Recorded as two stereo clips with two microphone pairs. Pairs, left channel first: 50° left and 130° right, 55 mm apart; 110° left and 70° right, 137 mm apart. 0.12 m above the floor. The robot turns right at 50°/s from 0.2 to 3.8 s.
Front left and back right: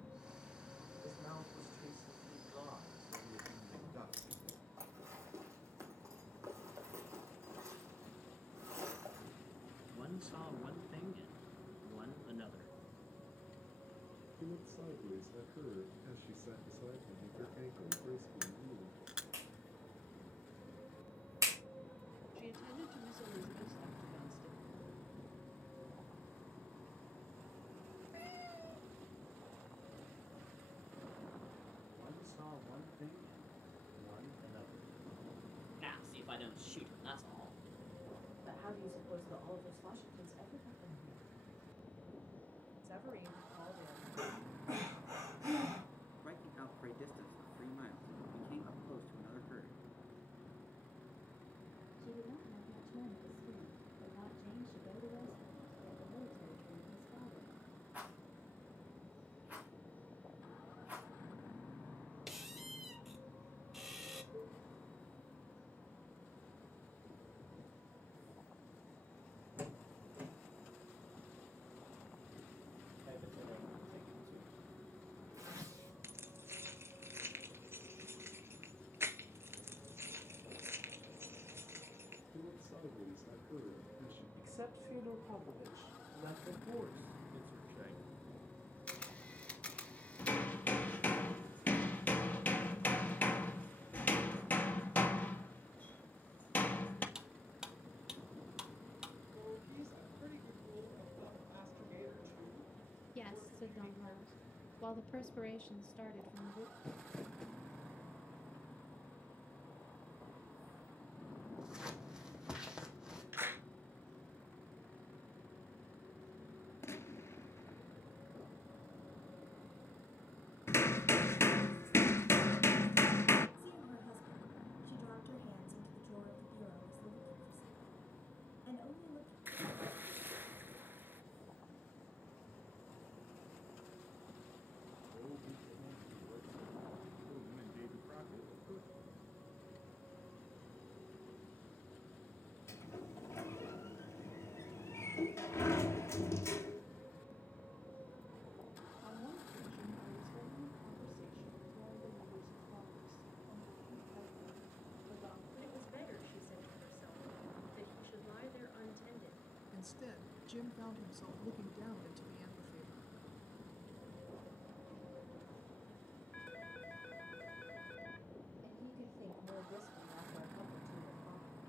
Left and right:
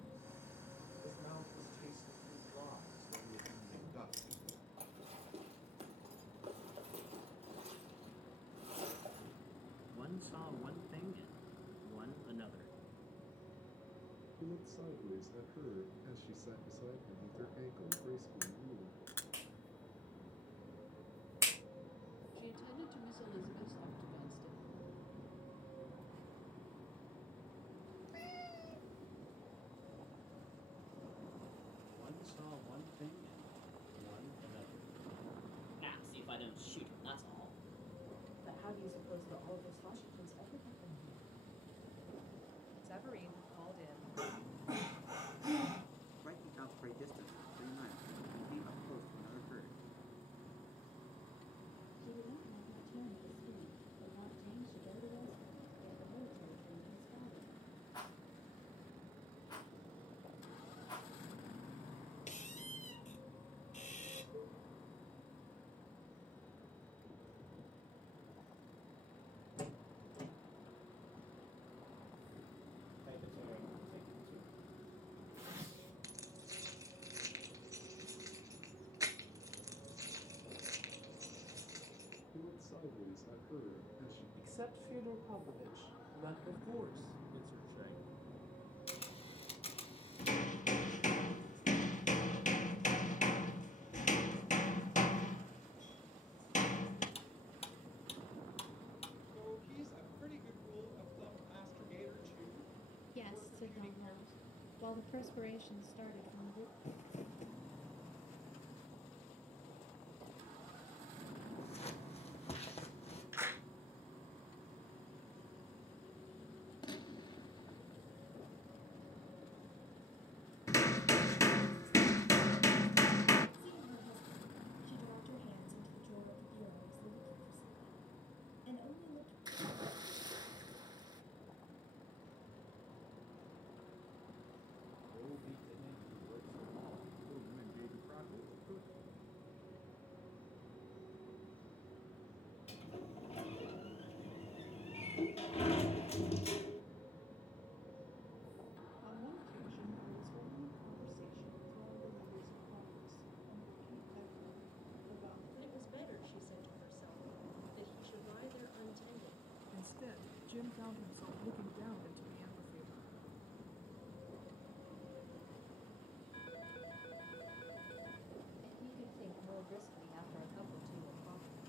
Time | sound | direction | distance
1.0 | a man speaking | 60° left | 7.5 m
3.1 | crushing | 110° right | 3 m
4.8 | dishes clattering | 110° right | 4 m
9.9 | a man speaking | 115° right | 1.6 m
14.4 | a man speaking | 125° right | 2 m
17.9 | cutlery clinking | 170° left | 1.0 m
19.3 | a clap | 140° right | 8 m
22.4 | a woman speaking | 155° left | 2.5 m
28.1 | a cat meowing | 175° left | 2 m
31.9 | a man speaking | 155° right | 4 m
35.8 | a man speaking | 150° left | 3.5 m
38.5 | a woman speaking | straight behind | 6.5 m
42.8 | a woman speaking | 155° right | 2.5 m
44.2 | breathing | 135° right | 8 m
46.2 | a man speaking | 60° left | 1.4 m
52.0 | a woman speaking | 115° left | 2.5 m
57.9 | a rattle | 170° left | 7 m
62.3 | a squeak | 140° left | 1.4 m
64.3 | a cowbell | 130° right | 4.5 m
69.6 | a door slam | 170° left | 6 m
73.1 | tearing paper | 140° right | 6 m
76.0 | keys jangling | 125° right | 1.4 m
82.3 | a man speaking | 175° left | 3 m
84.4 | a woman speaking | 135° right | 6.5 m
86.5 | a man speaking | 110° right | 1.5 m
88.9 | a camera shutter | 105° left | 1.6 m
90.2 | hammering | 105° left | 1.7 m
97.2 | cutlery clinking | 150° left | 1.8 m
99.3 | a woman speaking | 165° right | 3 m
103.2 | a woman speaking | 115° left | 2 m
106.8 | crumpling | 125° left | 0.5 m
111.6 | scissors | 150° left | 2.5 m
113.3 | a clap | 135° right | 1.2 m
116.8 | a gunshot | 60° left | 1.0 m
120.7 | hammering | 50° left | 0.9 m
123.6 | a woman speaking | 95° left | 4.5 m
129.4 | a splash | 115° right | 1.3 m
135.1 | a man speaking | 145° right | 2.5 m
137.3 | a man speaking | 110° right | 1.7 m
142.7 | a sliding door | 75° left | 1.2 m
149.0 | a woman speaking | 70° right | 3 m
155.6 | a woman speaking | 80° left | 2 m
159.7 | a woman speaking | 35° right | 1.1 m
166.3 | a phone ringing | 100° left | 1.0 m
168.6 | a woman speaking | 160° right | 7 m